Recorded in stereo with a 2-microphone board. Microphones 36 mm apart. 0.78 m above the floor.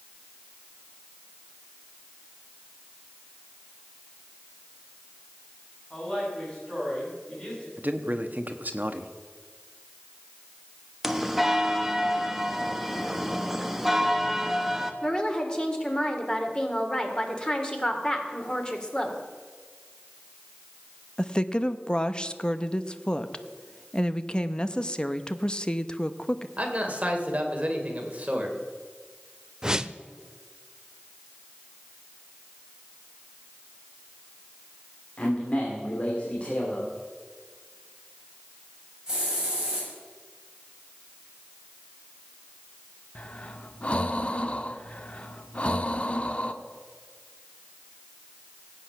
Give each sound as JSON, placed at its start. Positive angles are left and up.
{"t": 5.9, "sound": "a woman speaking", "side_deg": 20, "distance_m": 8.0}
{"t": 7.8, "sound": "a man speaking", "side_deg": -55, "distance_m": 1.1}
{"t": 11.0, "sound": "a bell", "side_deg": -5, "distance_m": 1.0}
{"t": 15.0, "sound": "a woman speaking", "side_deg": 20, "distance_m": 2.0}
{"t": 21.2, "sound": "a woman speaking", "side_deg": 25, "distance_m": 0.6}
{"t": 26.6, "sound": "a man speaking", "side_deg": -40, "distance_m": 2.5}
{"t": 29.6, "sound": "a whoosh", "side_deg": -15, "distance_m": 0.5}
{"t": 35.2, "sound": "a man speaking", "side_deg": 35, "distance_m": 2.5}
{"t": 39.1, "sound": "a hiss", "side_deg": -15, "distance_m": 5.0}
{"t": 43.1, "sound": "breathing", "side_deg": 35, "distance_m": 0.8}